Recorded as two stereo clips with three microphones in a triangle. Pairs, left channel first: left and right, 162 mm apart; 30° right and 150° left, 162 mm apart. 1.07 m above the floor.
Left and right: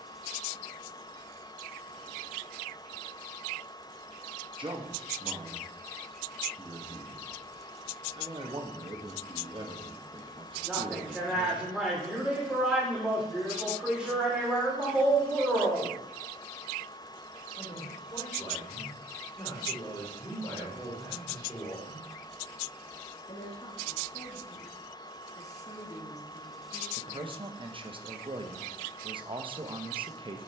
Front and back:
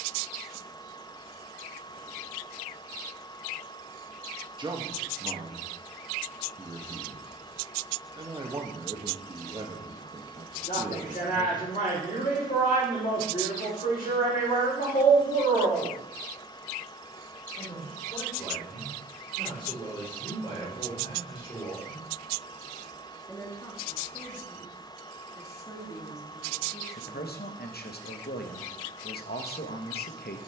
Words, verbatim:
Just mine, he repeated, and I wondered if the evidence of Nothing can hostility happen, Mike. You think I'm the most beautiful creature anywhere in the whole world. I don't quite like him. Not so well as you by a whole lot, Mister Walton. And then Thompson told him as sunbeams on the sea. The personal interest of William was also on this occasion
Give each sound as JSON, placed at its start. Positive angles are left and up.
{"t": 4.6, "sound": "a man speaking", "azimuth_deg": -150, "distance_m": 1.3}
{"t": 10.6, "sound": "a woman speaking", "azimuth_deg": -5, "distance_m": 4.0}
{"t": 17.5, "sound": "a man speaking", "azimuth_deg": 30, "distance_m": 4.5}
{"t": 23.3, "sound": "a woman speaking", "azimuth_deg": 45, "distance_m": 1.9}
{"t": 27.0, "sound": "a man speaking", "azimuth_deg": -30, "distance_m": 0.9}